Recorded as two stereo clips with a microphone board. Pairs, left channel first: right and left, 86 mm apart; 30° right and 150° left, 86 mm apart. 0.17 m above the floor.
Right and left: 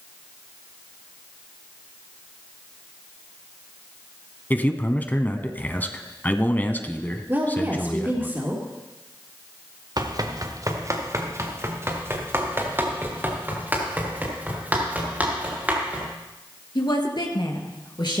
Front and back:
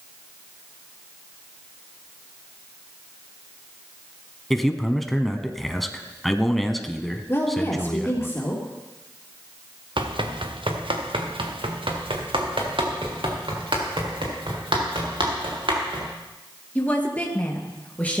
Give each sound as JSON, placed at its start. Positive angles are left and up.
{"t": 4.5, "sound": "a man speaking", "azimuth_deg": -115, "distance_m": 1.0}
{"t": 7.3, "sound": "a woman speaking", "azimuth_deg": 30, "distance_m": 3.0}
{"t": 10.0, "sound": "running footsteps", "azimuth_deg": 130, "distance_m": 1.5}
{"t": 16.8, "sound": "a woman speaking", "azimuth_deg": -100, "distance_m": 2.5}